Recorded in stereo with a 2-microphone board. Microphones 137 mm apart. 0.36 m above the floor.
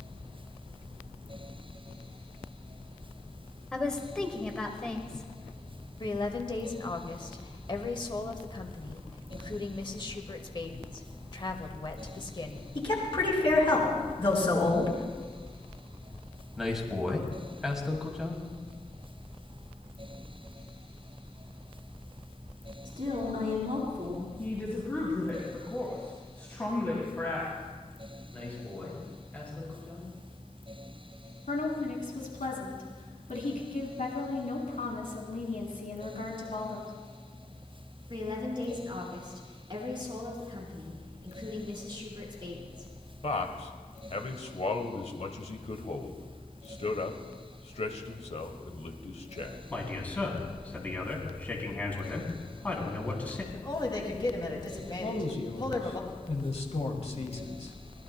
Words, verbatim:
I was thinking about things. For eleven days in August, every soul of the company, including Missus Schubert's babies, traveled wet to the skin. He kept pretty fair health, though so old. Nice boy? Asked Uncle John. Still, I am hopeful. He disapproves of it, of course. Strongly, perhaps. Nice boy? Asked Uncle John. Colonel Quinix was pleasant, but he could give Beverly no promise of leniency in regard to Waldo. For eleven days in August, every soul of the company, including Missus Schubert's babies. Fox, having swallowed as much as he could hold, stood up, stretched himself, and licked his chest. My dear sir, said the other, shaking hands with him, I don't know what to say. Only they could get him at a disadvantage. Vulnerable. And the storm ceases.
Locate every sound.
3.7 s a woman speaking: 5° left (ahead or behind), 1.2 m
6.0 s a woman speaking: 35° left (ahead or behind), 1.2 m
12.8 s a woman speaking: 40° left (ahead or behind), 4.5 m
16.6 s a man speaking: 5° right (ahead or behind), 2.5 m
22.9 s a woman speaking: 70° right (ahead or behind), 4.5 m
24.4 s a woman speaking: 15° left (ahead or behind), 2.5 m
28.3 s a man speaking: 10° left (ahead or behind), 7 m
31.5 s a woman speaking: 70° left (ahead or behind), 3.5 m
38.1 s a woman speaking: 35° right (ahead or behind), 4.5 m
43.2 s a man speaking: 50° left (ahead or behind), 1.3 m
49.7 s a man speaking: 10° left (ahead or behind), 3 m
53.5 s a man speaking: 35° left (ahead or behind), 2.5 m
55.0 s a man speaking: 50° left (ahead or behind), 1.7 m